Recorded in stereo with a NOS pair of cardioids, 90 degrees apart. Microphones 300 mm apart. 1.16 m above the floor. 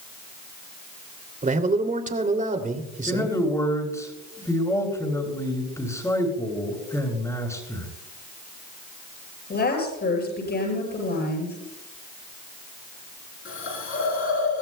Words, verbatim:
Well, they have a little more time allowed me, he said. In other words, be alternately disciple and master. The last verse began with the lines,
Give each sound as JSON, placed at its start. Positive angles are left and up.
{"t": 1.4, "sound": "a man speaking", "azimuth_deg": -25, "distance_m": 2.5}
{"t": 3.1, "sound": "a man speaking", "azimuth_deg": 10, "distance_m": 6.5}
{"t": 9.5, "sound": "a woman speaking", "azimuth_deg": 35, "distance_m": 8.5}
{"t": 13.4, "sound": "a hiss", "azimuth_deg": 45, "distance_m": 9.0}